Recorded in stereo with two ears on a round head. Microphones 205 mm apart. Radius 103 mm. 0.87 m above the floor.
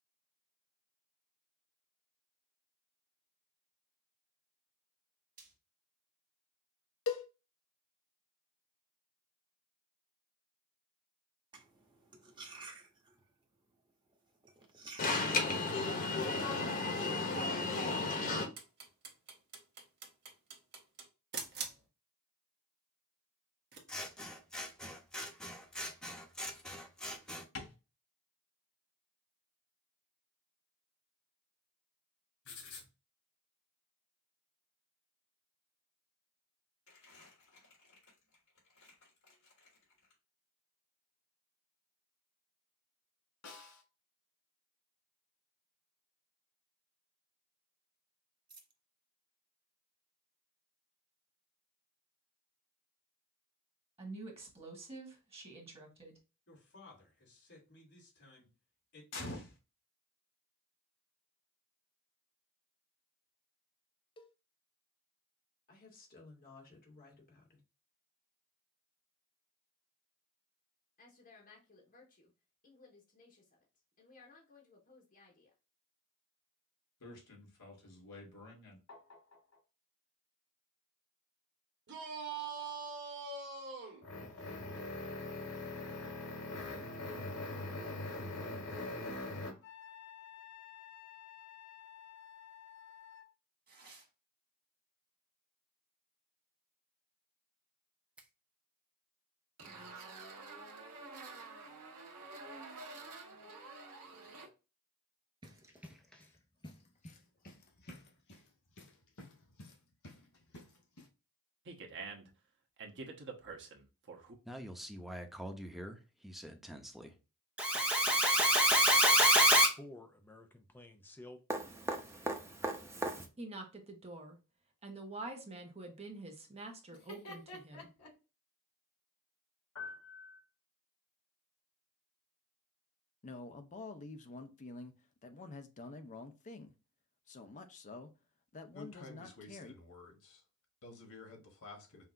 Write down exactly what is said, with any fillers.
A new explosive? She interrupted. Your father has set me this time. It. I have still a nausea to write about it. As to their immaculate virtue, England is tenacious of it, and we are not going to oppose the idea. Thurston felt his laboring and... Goal! Take it and and give it to the person for who. Now you'll see why I called you here, he said tensely. Four American planes sailed. He knocked at the door, and the wise man who had been his master opened to him. No, a ball leaves one feeling that one has done a wrong thing. So much so that one no does not care. No time is wasted in words. Elzevir had the flask in it.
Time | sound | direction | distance
5.4 | frying | 40° right (ahead or behind) | 1.8 m
7.1 | a cowbell | 60° left (ahead or behind) | 0.6 m
11.5 | cutlery clinking | 20° right (ahead or behind) | 0.8 m
15.0 | an alarm | 40° left (ahead or behind) | 1.0 m
18.6 | ticking | 50° right (ahead or behind) | 1.2 m
21.3 | a camera shutter | 50° right (ahead or behind) | 1.1 m
23.9 | scissors | 5° left (ahead or behind) | 0.6 m
27.6 | tapping | 60° left (ahead or behind) | 3 m
32.5 | writing | 50° left (ahead or behind) | 2.5 m
36.9 | crumpling | 60° left (ahead or behind) | 3 m
43.4 | a snare drum | 85° left | 2 m
48.5 | a dropped coin | 20° right (ahead or behind) | 0.9 m
54.0 | a woman speaking | 25° right (ahead or behind) | 1.5 m
56.5 | a man speaking | 50° left (ahead or behind) | 3 m
59.1 | a gunshot | 55° left (ahead or behind) | 2.5 m
64.2 | a cowbell | 25° left (ahead or behind) | 0.5 m
65.7 | a woman speaking | 40° left (ahead or behind) | 1.7 m
71.0 | a woman speaking | 40° left (ahead or behind) | 1.2 m
77.0 | a man speaking | 75° left (ahead or behind) | 3 m
78.9 | tapping | 65° left (ahead or behind) | 1.6 m
81.9 | a shout | 50° right (ahead or behind) | 1.7 m
84.0 | a drill | 75° left (ahead or behind) | 1.4 m
89.6 | a flute | 50° left (ahead or behind) | 2 m
93.7 | tearing paper | 45° right (ahead or behind) | 1.7 m
98.2 | a finger snap | 5° right (ahead or behind) | 0.6 m
99.6 | a zipper | 70° right (ahead or behind) | 1.5 m
105.4 | running footsteps | 20° right (ahead or behind) | 0.9 m
111.7 | a man speaking | 55° right (ahead or behind) | 1.1 m
114.5 | a man speaking | centre (ahead or behind) | 0.6 m
117.6 | an alarm | 5° right (ahead or behind) | 0.8 m
119.8 | a man speaking | 10° left (ahead or behind) | 0.5 m
121.5 | dripping | 10° right (ahead or behind) | 0.6 m
123.4 | a woman speaking | 25° right (ahead or behind) | 0.9 m
126.9 | laughter | 70° left (ahead or behind) | 3.5 m
129.8 | a piano | 70° left (ahead or behind) | 2 m
133.2 | a man speaking | 35° left (ahead or behind) | 0.5 m
138.7 | a man speaking | 65° left (ahead or behind) | 1.4 m